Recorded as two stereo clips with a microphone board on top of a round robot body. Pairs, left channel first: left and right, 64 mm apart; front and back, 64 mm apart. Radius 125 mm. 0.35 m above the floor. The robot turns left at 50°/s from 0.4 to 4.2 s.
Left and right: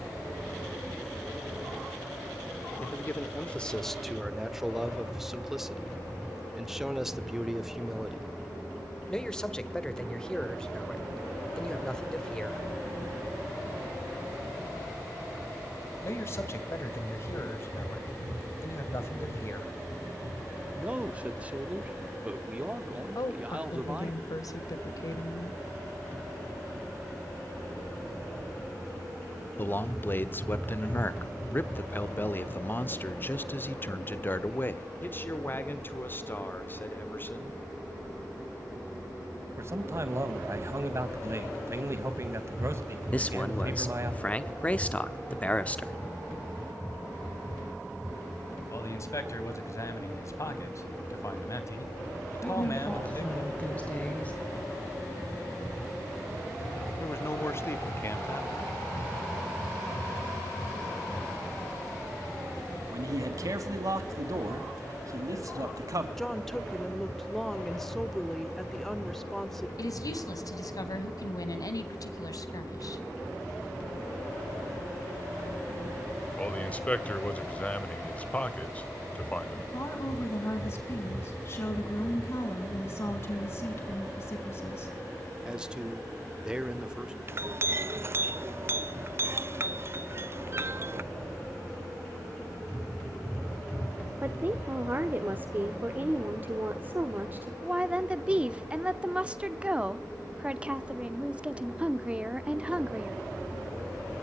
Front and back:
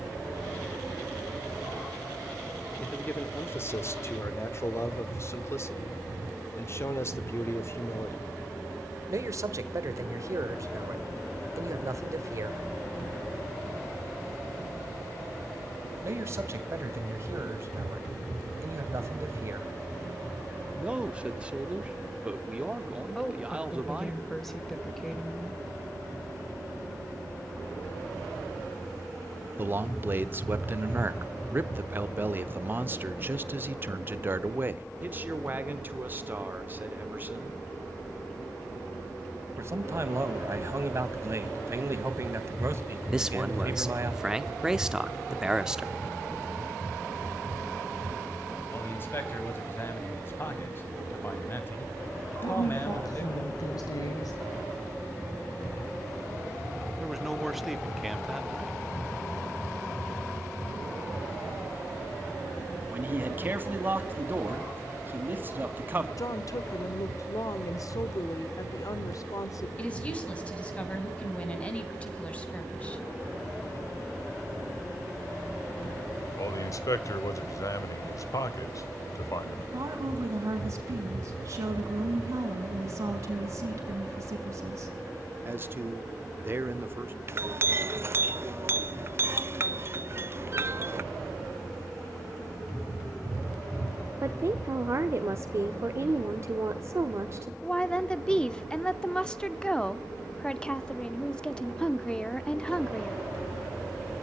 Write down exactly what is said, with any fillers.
We have given emphasis to our natural love of simplicity, and shown us the beauty of humility. Know your subject better than your hearers know it, then you have nothing to fear. Know your subject better than your hearers know it, then you have nothing to fear. No, said the soldiers, but we are going oh, to the Isles of Iron. Percy deprecatingly. The long blade swept in an arc, ripped the pale belly of the monster just as he turned to dart away. Hitch your wagon to a star, said Emerson. For some time longer, I hung about the lake, vainly hoping that the growth people This one was Frank Greystock, the barrister. While the inspector was examining his pockets to find them empty, the tall man those days. There was no more sleep in camp that night. When he had carefully locked the door, he lifted up the cover. John took them and looked long and soberly at the unresponsive. It is useless to discover who can win in any particular skirmish. While the inspector was examining his pockets to find them. Far over the harvest fields showed a growing tower in the solitary seat beneath the cypresses. As to there in the first... But think how hard it must be for anyone to want so much to... Why then the beef, and let the mustard go, cried Catherine, who was getting hungrier and hungrier.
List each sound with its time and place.
2.8 s a man speaking: 60° left, 1.8 m; by 8.4 s 10° right, 1.8 m
9.1 s a man speaking: 165° left, 2 m
16.0 s a man speaking: 135° left, 3 m
20.8 s a man speaking: 130° right, 1.1 m
23.1 s a woman speaking: 85° left, 1.5 m
29.6 s a man speaking: 135° left, 1.3 m
35.0 s a man speaking: 135° left, 1.8 m
39.6 s a man speaking: 135° right, 2.5 m
43.1 s a man speaking: 115° left, 1.3 m
48.7 s a man speaking: 55° left, 3 m
52.4 s a woman speaking: 20° left, 7 m
57.0 s a man speaking: 95° left, 1.0 m
62.9 s a man speaking: 120° right, 3 m
66.2 s a woman speaking: 5° left, 1.4 m
69.8 s a woman speaking: 70° left, 3 m
76.4 s a man speaking: 25° left, 1.9 m
79.7 s a woman speaking: 140° left, 4.5 m
85.5 s a man speaking: 160° right, 1.5 m
87.3 s a clink: 135° right, 0.7 m
94.2 s a woman speaking: 145° right, 1.4 m
97.6 s a woman speaking: 50° right, 1.5 m